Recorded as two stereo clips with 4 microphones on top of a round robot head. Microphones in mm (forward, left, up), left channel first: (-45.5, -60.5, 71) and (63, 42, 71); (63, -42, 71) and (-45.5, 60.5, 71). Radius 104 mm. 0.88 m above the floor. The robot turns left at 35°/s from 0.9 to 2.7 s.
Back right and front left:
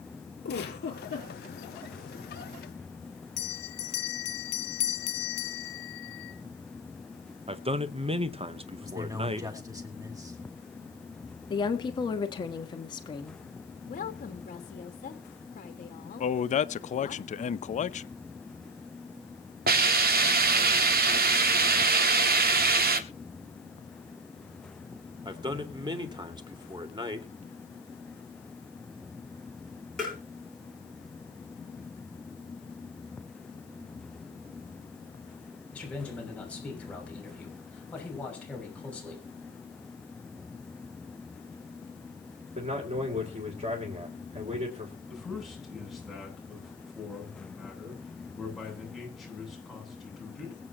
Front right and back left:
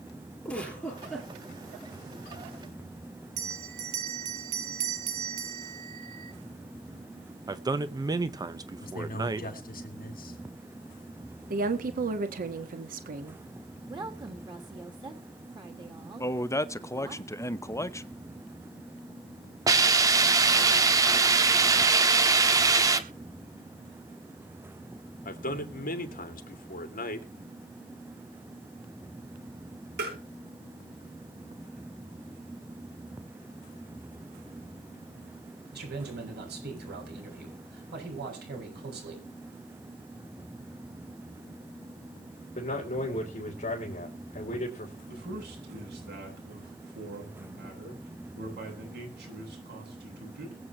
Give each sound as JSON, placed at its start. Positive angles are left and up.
{"t": 0.5, "sound": "a giggle", "azimuth_deg": -125, "distance_m": 4.0}
{"t": 3.4, "sound": "a bell", "azimuth_deg": 180, "distance_m": 1.4}
{"t": 7.5, "sound": "a man speaking", "azimuth_deg": 80, "distance_m": 0.9}
{"t": 8.8, "sound": "a man speaking", "azimuth_deg": -20, "distance_m": 3.5}
{"t": 11.5, "sound": "a woman speaking", "azimuth_deg": 165, "distance_m": 1.4}
{"t": 13.9, "sound": "a woman speaking", "azimuth_deg": -165, "distance_m": 1.9}
{"t": 16.2, "sound": "a man speaking", "azimuth_deg": -110, "distance_m": 0.8}
{"t": 19.7, "sound": "a hiss", "azimuth_deg": 70, "distance_m": 1.3}
{"t": 25.2, "sound": "a man speaking", "azimuth_deg": -15, "distance_m": 2.5}
{"t": 30.0, "sound": "tapping", "azimuth_deg": 135, "distance_m": 9.5}
{"t": 35.7, "sound": "a man speaking", "azimuth_deg": 140, "distance_m": 7.0}
{"t": 42.5, "sound": "a man speaking", "azimuth_deg": 0, "distance_m": 3.0}
{"t": 45.1, "sound": "a man speaking", "azimuth_deg": 135, "distance_m": 9.5}